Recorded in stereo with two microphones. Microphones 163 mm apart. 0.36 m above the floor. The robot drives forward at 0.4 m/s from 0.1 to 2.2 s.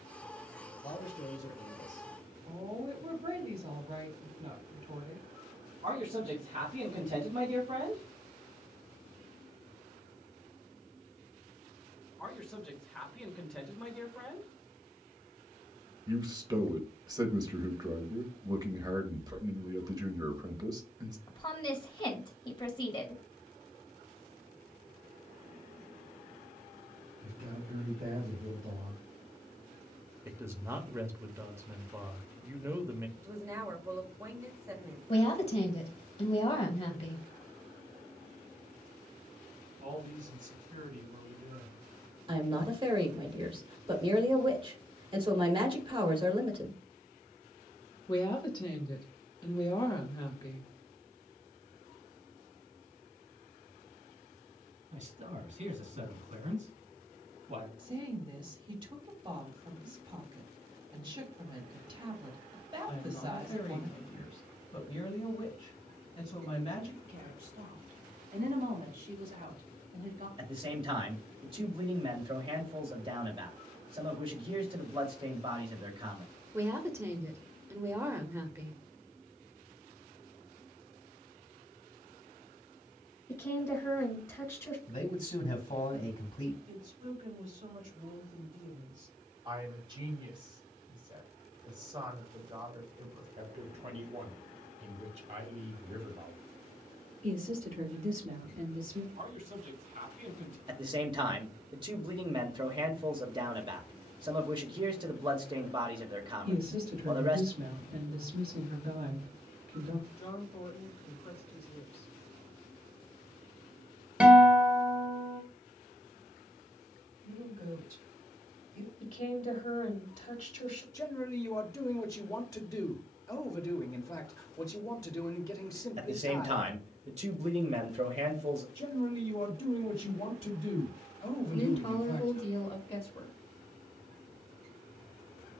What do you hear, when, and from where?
0.8 s a man speaking: 40° left (ahead or behind), 1.6 m; by 2.1 s 45° left (ahead or behind), 1.4 m
2.5 s a woman speaking: 45° right (ahead or behind), 2 m
5.8 s a man speaking: 55° right (ahead or behind), 1.9 m
12.2 s a man speaking: 5° left (ahead or behind), 1.2 m
16.1 s a man speaking: 25° right (ahead or behind), 1.2 m
21.3 s a woman speaking: 30° left (ahead or behind), 1.5 m
27.2 s a man speaking: 60° right (ahead or behind), 1.9 m
30.2 s a man speaking: 15° right (ahead or behind), 0.8 m
33.2 s a woman speaking: 20° right (ahead or behind), 1.3 m
35.1 s a woman speaking: 40° left (ahead or behind), 1.5 m
39.8 s a man speaking: 60° right (ahead or behind), 2.5 m
42.3 s a woman speaking: 35° right (ahead or behind), 1.4 m
48.1 s a woman speaking: 25° left (ahead or behind), 1.4 m
54.9 s a man speaking: 50° right (ahead or behind), 2.5 m
57.8 s a woman speaking: 30° right (ahead or behind), 1.8 m
62.9 s a woman speaking: 35° left (ahead or behind), 1.8 m
67.0 s a woman speaking: 65° right (ahead or behind), 2.5 m
70.4 s a man speaking: 35° right (ahead or behind), 1.9 m
76.5 s a woman speaking: 15° right (ahead or behind), 0.8 m
83.3 s a woman speaking: 15° left (ahead or behind), 1.2 m
84.9 s a man speaking: 50° left (ahead or behind), 2.5 m
86.7 s a woman speaking: 50° right (ahead or behind), 2 m
89.5 s a man speaking: 30° right (ahead or behind), 2 m
93.4 s a man speaking: 45° right (ahead or behind), 1.6 m
97.2 s a woman speaking: 60° right (ahead or behind), 3 m
99.2 s a man speaking: 55° right (ahead or behind), 2.5 m
100.7 s a man speaking: 30° right (ahead or behind), 1.0 m
106.5 s a woman speaking: 75° right (ahead or behind), 3.5 m
110.2 s a woman speaking: 40° left (ahead or behind), 1.5 m
114.2 s a guitar: 5° right (ahead or behind), 1.9 m
117.2 s a woman speaking: 60° right (ahead or behind), 3 m
119.0 s a woman speaking: 50° left (ahead or behind), 1.9 m
120.9 s a man speaking: 20° left (ahead or behind), 1.0 m
126.0 s a man speaking: 45° right (ahead or behind), 1.4 m
128.8 s a man speaking: 40° left (ahead or behind), 2 m
131.5 s a woman speaking: 40° left (ahead or behind), 1.9 m